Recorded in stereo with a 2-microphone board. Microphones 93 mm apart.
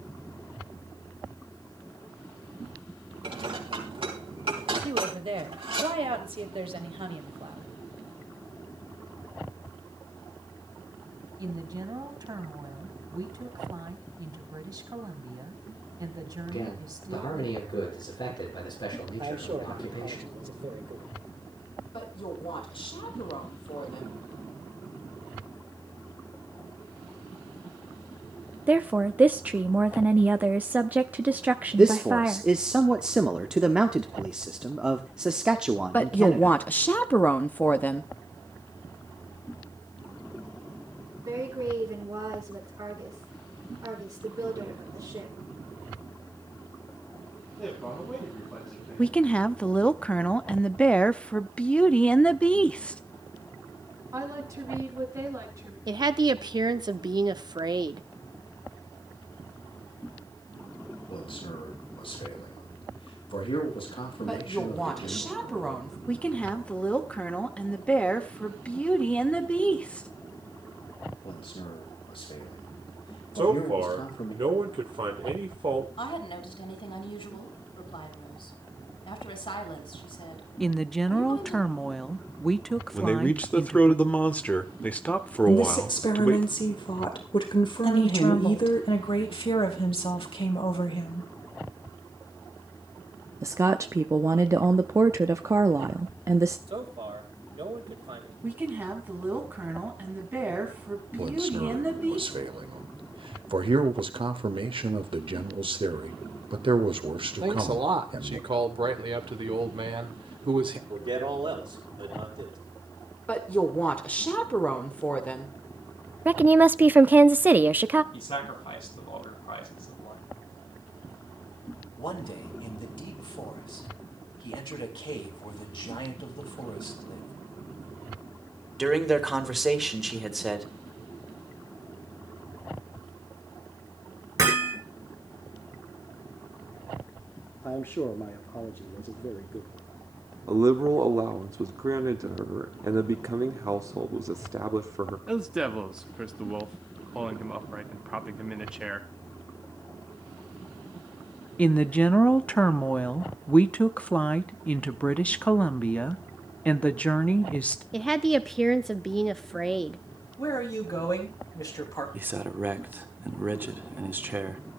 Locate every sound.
3.2 s dishes clattering: 75° right (ahead or behind), 4 m
4.8 s a woman speaking: 75° right (ahead or behind), 2.5 m
11.4 s a woman speaking: 45° right (ahead or behind), 3 m
16.5 s a man speaking: 55° left (ahead or behind), 9.5 m
19.2 s a man speaking: 70° right (ahead or behind), 3.5 m
21.9 s a woman speaking: 80° left, 6.5 m
28.7 s a woman speaking: 15° right (ahead or behind), 0.7 m
31.8 s a man speaking: 10° right (ahead or behind), 0.9 m
35.9 s a woman speaking: 20° left (ahead or behind), 0.8 m
41.2 s a woman speaking: 40° right (ahead or behind), 7.5 m
47.6 s a man speaking: 5° left (ahead or behind), 6.5 m
49.0 s a woman speaking: 15° left (ahead or behind), 0.6 m
54.1 s a woman speaking: 35° right (ahead or behind), 5.5 m
55.9 s a woman speaking: 50° right (ahead or behind), 0.9 m
61.1 s a man speaking: 80° left, 7.5 m
64.3 s a woman speaking: 5° left (ahead or behind), 4 m
66.1 s a woman speaking: 15° left (ahead or behind), 1.7 m
71.2 s a man speaking: 70° left (ahead or behind), 3.5 m
73.3 s a man speaking: 60° right (ahead or behind), 2.0 m
76.0 s a woman speaking: 70° left (ahead or behind), 4.5 m
80.6 s a woman speaking: 5° left (ahead or behind), 0.6 m
82.9 s a man speaking: 15° left (ahead or behind), 1.4 m
85.5 s a woman speaking: 60° left (ahead or behind), 2 m
87.8 s a woman speaking: 75° left (ahead or behind), 3.5 m
93.4 s a woman speaking: 30° right (ahead or behind), 0.7 m
96.7 s a man speaking: 70° right (ahead or behind), 3.5 m
98.4 s a woman speaking: 20° right (ahead or behind), 4.5 m
101.2 s a man speaking: 70° right (ahead or behind), 1.8 m
107.4 s a man speaking: 65° right (ahead or behind), 2.0 m
110.9 s a man speaking: 70° right (ahead or behind), 5 m
113.3 s a woman speaking: 15° left (ahead or behind), 2 m
116.2 s a woman speaking: 20° right (ahead or behind), 0.5 m
118.1 s a man speaking: 80° left, 5 m
122.0 s a man speaking: 60° left (ahead or behind), 4 m
128.8 s a man speaking: centre (ahead or behind), 2 m
134.4 s hammering: 40° right (ahead or behind), 8.5 m
137.6 s a man speaking: 25° left (ahead or behind), 1.1 m
140.5 s a man speaking: 35° right (ahead or behind), 1.3 m
145.3 s a man speaking: 10° right (ahead or behind), 0.9 m
151.6 s a woman speaking: 15° left (ahead or behind), 0.8 m
157.9 s a woman speaking: 5° left (ahead or behind), 0.6 m
160.4 s a man speaking: 40° left (ahead or behind), 4.5 m
162.2 s a man speaking: 20° right (ahead or behind), 1.4 m